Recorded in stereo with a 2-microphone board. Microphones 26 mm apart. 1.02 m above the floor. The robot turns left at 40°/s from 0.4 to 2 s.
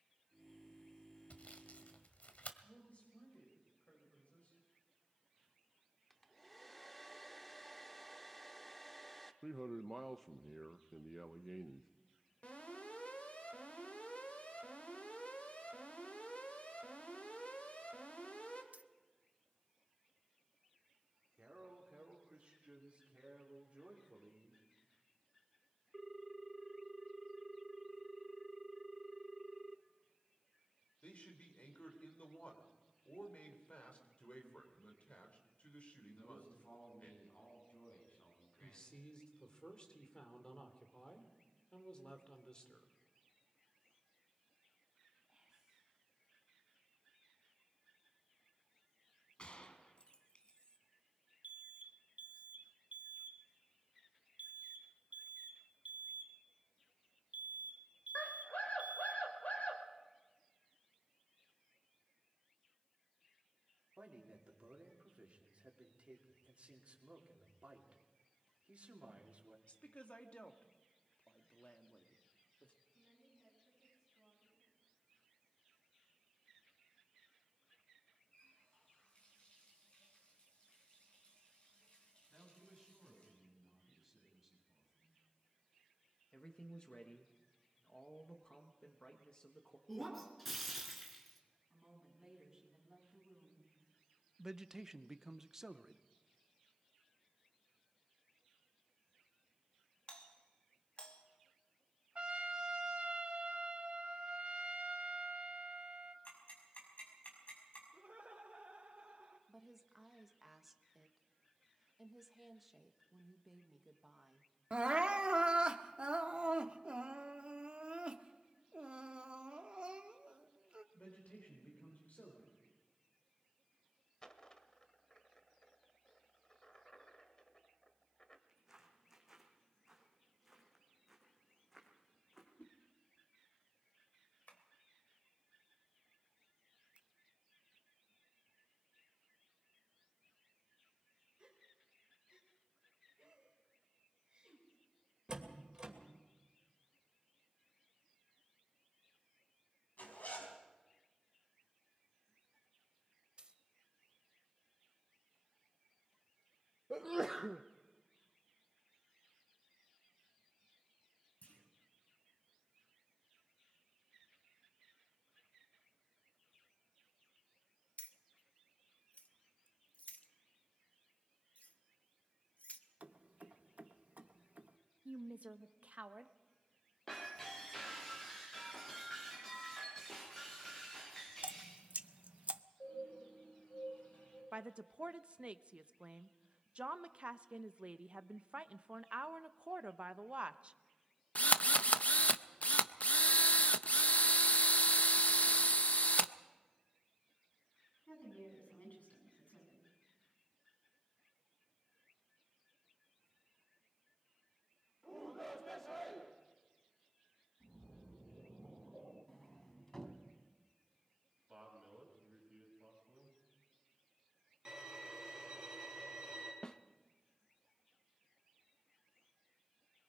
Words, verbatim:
"Oh, it's splendid!" cried the princess. Three hundred miles from here, in the Alleghenies. Carol, carol, Christians, carol joyfully. They should be anchored in the water, or made fast to a frame attached to the shooting mast. Those who follow me, all joy shall be granted. He seized the first he found unoccupied, and was left undisturbed. Finding that the boat and provisions had been taken and seeing smoke in the bight, he surmised what... "It's because I don't," replied the landlady. But "Now give us your opinion, Nobby," said Missus Boffin. Everything was ready, and all the pomp and brightness of the court. What? A moment later, she had left the room. Vegetation becomes accelerated. But his eyes asked it, and his hand shake when he bade me goodbye. Vegetation becomes accelerated. You miserable coward. By the deported snakes, he exclaimed, John McCaskill and his lady have been frightened for an hour and a quarter by the watch. Nothing weird or so interesting, said Swinton. Who goes this way? Bob Millet, you refused possibly?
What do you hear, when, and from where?
1.3 s sawing: 60° left (ahead or behind), 1.5 m; by 2.5 s 65° left (ahead or behind), 1.5 m
2.6 s a man speaking: 70° left (ahead or behind), 6 m
6.1 s a hair dryer: 5° left (ahead or behind), 0.9 m
9.4 s a man speaking: 5° left (ahead or behind), 0.6 m
12.4 s an alarm: 60° left (ahead or behind), 3 m
18.7 s keys jangling: 75° right (ahead or behind), 0.5 m
21.4 s a man speaking: 35° right (ahead or behind), 3.5 m
25.9 s a ringtone: 5° left (ahead or behind), 0.6 m
31.0 s a man speaking: 55° left (ahead or behind), 3.5 m
36.1 s a man speaking: 70° left (ahead or behind), 8.5 m
38.6 s a man speaking: 40° left (ahead or behind), 3 m
45.3 s whispering: 15° right (ahead or behind), 5.5 m
49.4 s a gunshot: 40° left (ahead or behind), 1.5 m
51.4 s an alarm: 65° right (ahead or behind), 0.9 m
58.1 s a scream: 80° left, 5 m
64.0 s a man speaking: 55° right (ahead or behind), 3 m
69.7 s a woman speaking: 55° left (ahead or behind), 1.7 m
72.9 s a woman speaking: 5° left (ahead or behind), 8 m
78.3 s a running tap: 45° left (ahead or behind), 8 m
82.3 s a man speaking: centre (ahead or behind), 6.5 m
86.3 s a man speaking: 40° left (ahead or behind), 1.5 m
89.9 s breaking glass: 5° left (ahead or behind), 4.5 m
91.7 s a woman speaking: 10° right (ahead or behind), 8 m
94.4 s a man speaking: 15° right (ahead or behind), 0.8 m
100.1 s a doorbell: 45° left (ahead or behind), 2.5 m
102.2 s a trumpet: 50° right (ahead or behind), 3.5 m
106.2 s ticking: 60° left (ahead or behind), 6 m
107.9 s laughter: 75° right (ahead or behind), 3 m
109.5 s a woman speaking: 5° right (ahead or behind), 1.4 m
114.7 s crying: 45° right (ahead or behind), 1.1 m
120.9 s a man speaking: 75° left (ahead or behind), 4 m
124.2 s a dropped coin: 30° left (ahead or behind), 1.4 m
128.5 s footsteps: 15° right (ahead or behind), 4 m; by 132.5 s 15° left (ahead or behind), 4.5 m
132.6 s a whoosh: 75° left (ahead or behind), 1.8 m
134.5 s tapping: 70° left (ahead or behind), 2.5 m
136.9 s scissors: 55° right (ahead or behind), 1.6 m
141.4 s a gasp: 30° right (ahead or behind), 4.5 m
145.3 s a door slam: 35° right (ahead or behind), 2.5 m
150.0 s a zipper: 85° left, 4 m
153.4 s a dropped coin: 40° right (ahead or behind), 0.9 m
156.9 s a sneeze: 10° right (ahead or behind), 0.5 m
161.4 s a clunk: 55° left (ahead or behind), 6 m
168.0 s keys jangling: 60° left (ahead or behind), 0.9 m
173.0 s keys jangling: 70° right (ahead or behind), 0.9 m
175.1 s a woman speaking: 60° right (ahead or behind), 1.0 m
177.1 s breaking glass: 20° left (ahead or behind), 6 m
181.4 s dripping: 60° right (ahead or behind), 0.6 m
182.8 s a bird: 75° left (ahead or behind), 7.5 m
184.5 s a woman speaking: 45° right (ahead or behind), 0.7 m
191.3 s a drill: 60° left (ahead or behind), 0.5 m
198.1 s a woman speaking: 65° left (ahead or behind), 8 m
205.0 s a shout: 5° left (ahead or behind), 2.5 m
207.6 s a splash: 20° left (ahead or behind), 5.5 m
209.3 s a sliding door: 15° left (ahead or behind), 1.9 m
211.5 s a man speaking: 25° right (ahead or behind), 6.5 m
214.7 s a violin: 25° right (ahead or behind), 4.5 m
216.6 s a snare drum: 25° left (ahead or behind), 0.7 m